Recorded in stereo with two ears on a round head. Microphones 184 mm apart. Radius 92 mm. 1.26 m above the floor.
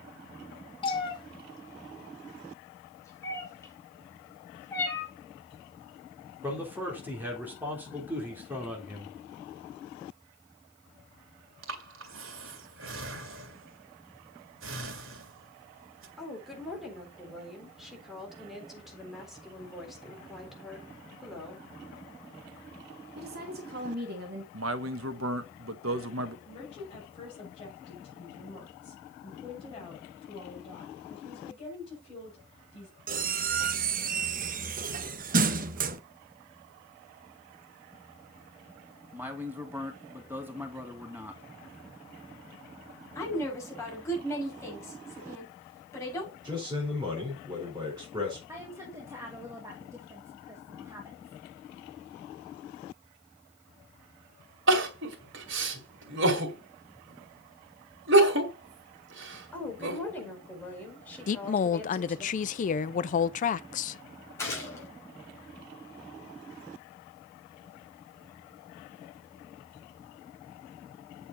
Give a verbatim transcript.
From the first, he had responsible duties thrown on him. Oh, good morning, Uncle William, she called in answer to the masculine voice that replied to her, hello. We decided to call a meeting of the... My wings were burnt, but those of my... The merchant at first objected to these remarks and pointed out to all the dog that he was beginning to feel these things. My wings were burnt, but those of my brother were not. I'm nervous about a good many things, said Anne, but I don't... Just send the money, whether by express... I am tempted to add a little about the difference in personal habits. No. No. Oh, good morning, Uncle William. She Deep mold under the trees here would hold tracks.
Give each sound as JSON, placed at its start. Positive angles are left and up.
{"t": 0.8, "sound": "a cat meowing", "side_deg": 25, "distance_m": 1.9}
{"t": 6.4, "sound": "a man speaking", "side_deg": -10, "distance_m": 3.5}
{"t": 11.6, "sound": "breathing", "side_deg": -70, "distance_m": 2.0}
{"t": 16.2, "sound": "a woman speaking", "side_deg": 0, "distance_m": 4.0}
{"t": 23.2, "sound": "a woman speaking", "side_deg": -50, "distance_m": 2.5}
{"t": 24.5, "sound": "a man speaking", "side_deg": -75, "distance_m": 1.4}
{"t": 26.4, "sound": "a woman speaking", "side_deg": 25, "distance_m": 6.0}
{"t": 33.1, "sound": "a squeak", "side_deg": -45, "distance_m": 0.7}
{"t": 39.1, "sound": "a man speaking", "side_deg": -10, "distance_m": 1.9}
{"t": 43.1, "sound": "a woman speaking", "side_deg": 15, "distance_m": 6.5}
{"t": 46.4, "sound": "a man speaking", "side_deg": -20, "distance_m": 4.5}
{"t": 48.5, "sound": "a woman speaking", "side_deg": -15, "distance_m": 2.0}
{"t": 54.7, "sound": "crying", "side_deg": -65, "distance_m": 2.0}
{"t": 59.5, "sound": "a woman speaking", "side_deg": 10, "distance_m": 4.0}
{"t": 61.3, "sound": "a woman speaking", "side_deg": 40, "distance_m": 0.6}
{"t": 64.4, "sound": "a gunshot", "side_deg": 15, "distance_m": 6.0}